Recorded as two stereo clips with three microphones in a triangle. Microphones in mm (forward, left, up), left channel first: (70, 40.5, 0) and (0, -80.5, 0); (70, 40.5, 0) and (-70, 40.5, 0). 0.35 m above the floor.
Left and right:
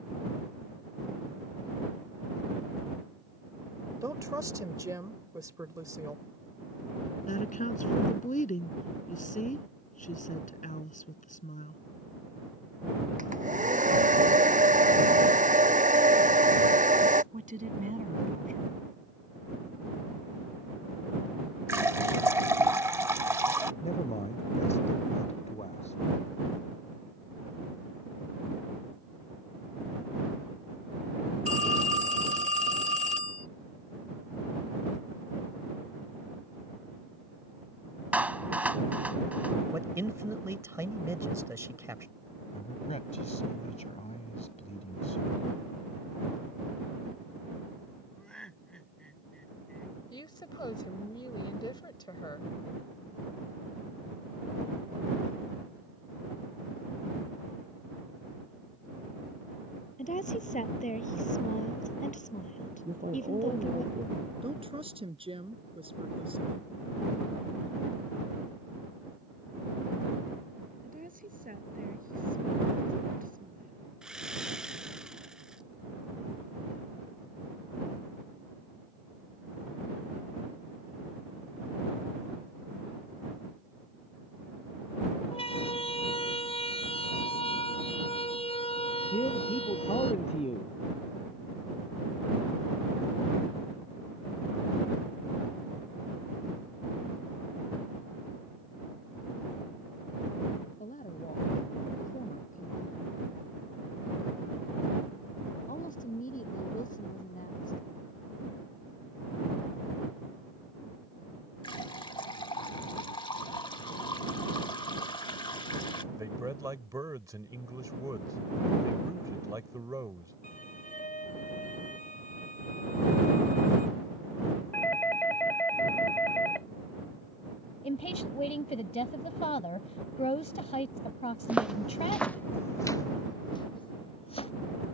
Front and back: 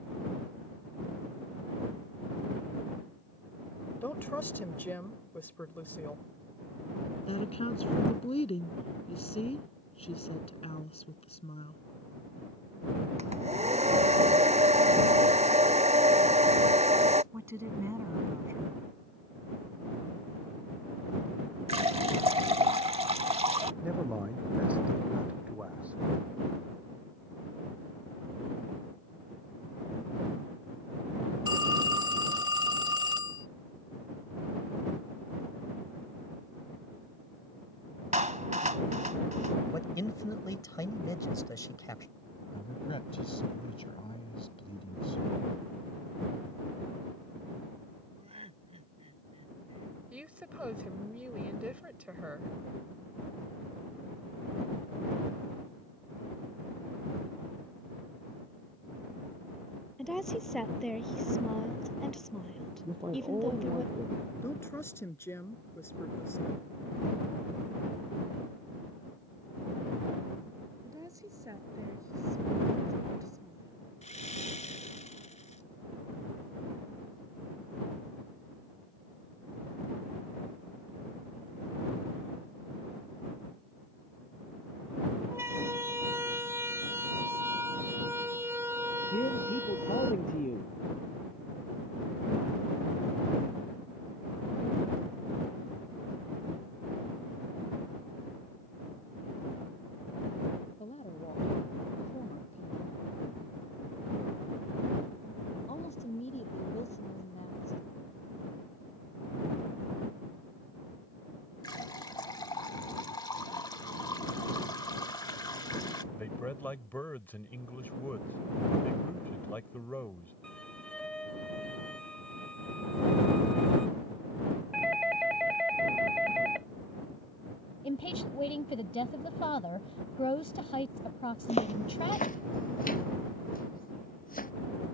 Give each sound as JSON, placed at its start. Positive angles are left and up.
{"t": 4.0, "sound": "a woman speaking", "azimuth_deg": -70}
{"t": 7.3, "sound": "a woman speaking", "azimuth_deg": 40}
{"t": 13.2, "sound": "a hair dryer", "azimuth_deg": -145}
{"t": 17.3, "sound": "a woman speaking", "azimuth_deg": -110}
{"t": 21.7, "sound": "a running tap", "azimuth_deg": 180}
{"t": 23.8, "sound": "a man speaking", "azimuth_deg": 100}
{"t": 31.5, "sound": "a phone ringing", "azimuth_deg": -130}
{"t": 38.1, "sound": "a clap", "azimuth_deg": 160}
{"t": 39.7, "sound": "a man speaking", "azimuth_deg": -55}
{"t": 42.5, "sound": "a man speaking", "azimuth_deg": 40}
{"t": 48.1, "sound": "laughter", "azimuth_deg": 145}
{"t": 50.1, "sound": "a woman speaking", "azimuth_deg": 100}
{"t": 60.0, "sound": "a woman speaking", "azimuth_deg": 85}
{"t": 62.9, "sound": "a man speaking", "azimuth_deg": -125}
{"t": 64.4, "sound": "a woman speaking", "azimuth_deg": -70}
{"t": 70.8, "sound": "a woman speaking", "azimuth_deg": -115}
{"t": 74.0, "sound": "sawing", "azimuth_deg": -35}
{"t": 85.3, "sound": "a siren", "azimuth_deg": 105}
{"t": 89.1, "sound": "a man speaking", "azimuth_deg": 15}
{"t": 100.8, "sound": "a woman speaking", "azimuth_deg": 40}
{"t": 105.7, "sound": "a woman speaking", "azimuth_deg": 40}
{"t": 111.6, "sound": "a running tap", "azimuth_deg": 40}
{"t": 116.1, "sound": "a man speaking", "azimuth_deg": -70}
{"t": 120.4, "sound": "a violin", "azimuth_deg": 85}
{"t": 124.7, "sound": "a doorbell", "azimuth_deg": 100}
{"t": 127.8, "sound": "a woman speaking", "azimuth_deg": 35}
{"t": 131.5, "sound": "footsteps", "azimuth_deg": -40}